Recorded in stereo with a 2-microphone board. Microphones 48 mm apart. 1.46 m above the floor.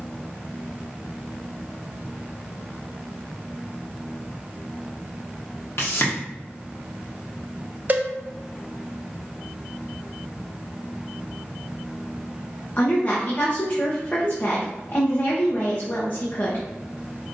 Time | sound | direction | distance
5.8 | a whoosh | 60° left (ahead or behind) | 1.2 m
7.9 | a cowbell | 35° right (ahead or behind) | 0.6 m
12.8 | a woman speaking | 35° left (ahead or behind) | 1.1 m